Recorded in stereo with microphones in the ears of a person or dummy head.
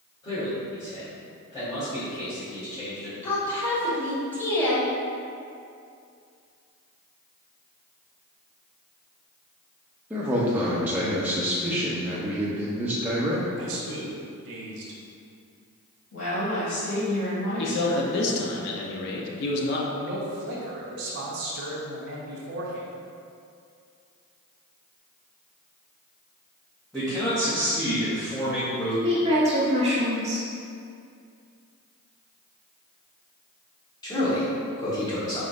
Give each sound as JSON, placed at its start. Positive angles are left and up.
{"t": 0.2, "sound": "a man speaking", "side_deg": 30, "distance_m": 1.9}
{"t": 3.2, "sound": "a woman speaking", "side_deg": 15, "distance_m": 1.7}
{"t": 10.1, "sound": "a man speaking", "side_deg": -10, "distance_m": 0.6}
{"t": 13.6, "sound": "a man speaking", "side_deg": -65, "distance_m": 1.0}
{"t": 16.1, "sound": "a woman speaking", "side_deg": 70, "distance_m": 1.2}
{"t": 17.6, "sound": "a man speaking", "side_deg": 60, "distance_m": 0.9}
{"t": 20.0, "sound": "a man speaking", "side_deg": -55, "distance_m": 1.0}
{"t": 26.9, "sound": "a man speaking", "side_deg": 5, "distance_m": 1.1}
{"t": 29.0, "sound": "a woman speaking", "side_deg": -30, "distance_m": 1.1}
{"t": 34.0, "sound": "a man speaking", "side_deg": 25, "distance_m": 1.3}